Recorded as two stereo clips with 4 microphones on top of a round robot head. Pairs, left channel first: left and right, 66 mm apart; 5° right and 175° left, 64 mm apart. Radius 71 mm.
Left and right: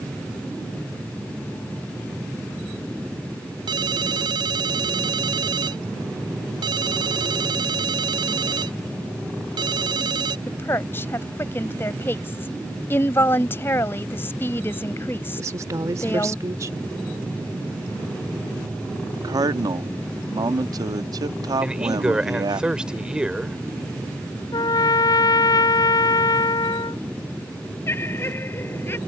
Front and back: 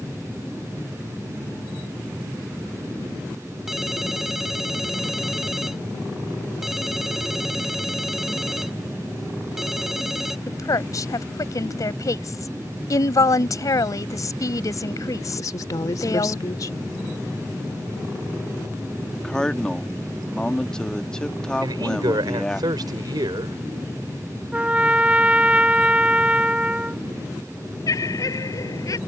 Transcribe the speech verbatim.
The perch have quickened their pace. Involuntarily, the speed is increased. This was Dolly's they first speech. Cardinal, moment to the tip-top limb. An eager and app. thirsty ear.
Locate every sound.
3.7 s a ringtone: 100° right
10.5 s a woman speaking: 30° left
15.4 s a woman speaking: 40° right
19.1 s a man speaking: 85° right
21.6 s a man speaking: 165° right
24.5 s a trumpet: 105° left
27.9 s laughter: 30° left